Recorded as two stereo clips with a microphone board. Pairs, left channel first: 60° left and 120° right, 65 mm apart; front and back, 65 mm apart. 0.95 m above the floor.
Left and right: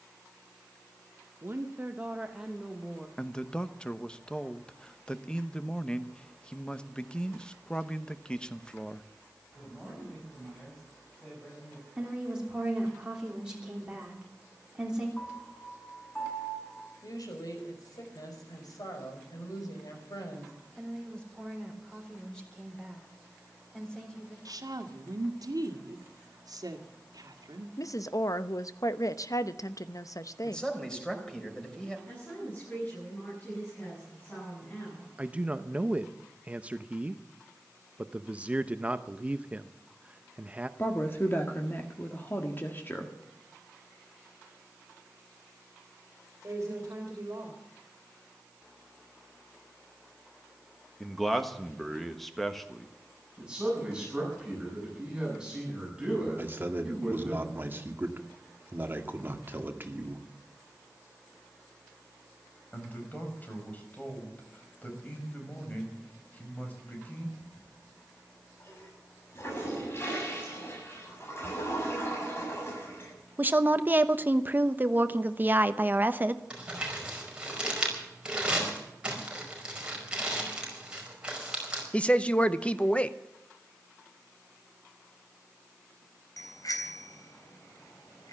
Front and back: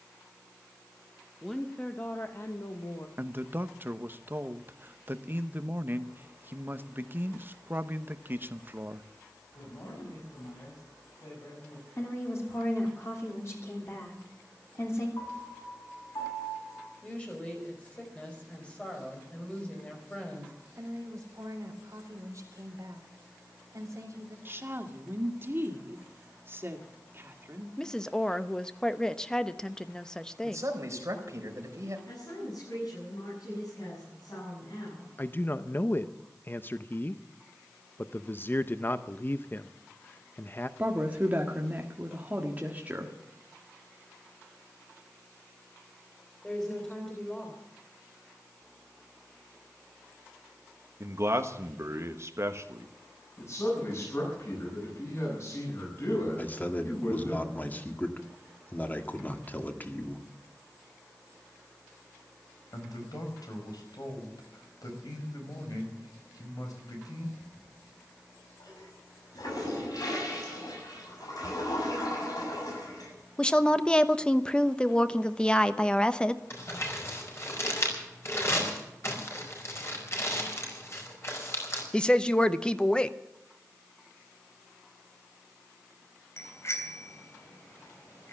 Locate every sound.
1.4 s a woman speaking: 90° right, 1.1 m; by 3.1 s 20° right, 1.5 m
3.2 s a man speaking: 135° left, 0.9 m
9.5 s a man speaking: 15° right, 6.5 m
12.0 s a woman speaking: 45° right, 3 m
15.2 s a piano: 5° right, 6.5 m
17.0 s a woman speaking: 70° left, 5 m
20.8 s a woman speaking: 140° left, 3.5 m
24.4 s a woman speaking: 130° right, 1.8 m
27.8 s a woman speaking: 80° left, 0.9 m
30.4 s a man speaking: 140° left, 4 m
32.1 s a woman speaking: 5° left, 9 m
35.2 s a man speaking: 55° right, 0.6 m
40.8 s a woman speaking: 115° left, 1.7 m
46.4 s a woman speaking: 75° right, 3.5 m
51.0 s a man speaking: 150° left, 1.2 m
53.4 s a man speaking: 40° right, 7.5 m
56.4 s a man speaking: 65° right, 1.8 m
62.7 s a man speaking: 5° right, 5 m
67.4 s a toilet flushing: 10° left, 7.5 m
73.4 s a woman speaking: 70° right, 0.9 m
76.5 s crumpling: 45° right, 4.5 m
81.9 s a man speaking: 45° left, 0.7 m
86.4 s a bicycle bell: 40° left, 3.5 m